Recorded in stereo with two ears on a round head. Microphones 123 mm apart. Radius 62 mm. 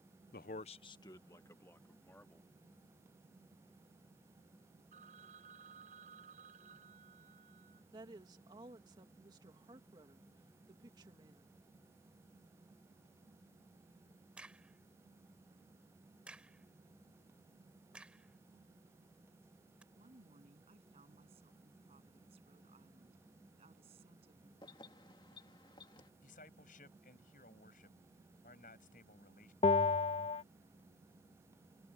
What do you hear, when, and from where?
0.3 s a man speaking: 75° left (ahead or behind); by 2.5 s 10° left (ahead or behind)
4.9 s a phone ringing: 60° right (ahead or behind)
7.9 s a woman speaking: 30° right (ahead or behind)
14.4 s a crack: 10° right (ahead or behind)
19.9 s a woman speaking: 40° right (ahead or behind)
24.6 s keys jangling: 35° left (ahead or behind)
26.2 s a man speaking: 65° left (ahead or behind)
29.6 s a bell: 40° left (ahead or behind)